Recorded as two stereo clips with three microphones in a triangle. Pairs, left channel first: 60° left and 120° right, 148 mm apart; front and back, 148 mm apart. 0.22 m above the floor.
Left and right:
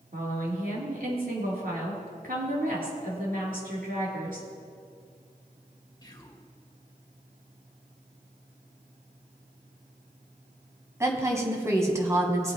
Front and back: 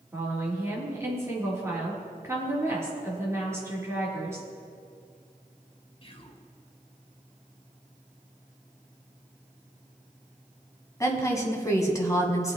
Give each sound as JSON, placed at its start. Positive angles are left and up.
{"t": 0.1, "sound": "a woman speaking", "azimuth_deg": -110, "distance_m": 3.5}
{"t": 6.0, "sound": "whispering", "azimuth_deg": 15, "distance_m": 1.4}
{"t": 11.0, "sound": "a woman speaking", "azimuth_deg": -60, "distance_m": 1.5}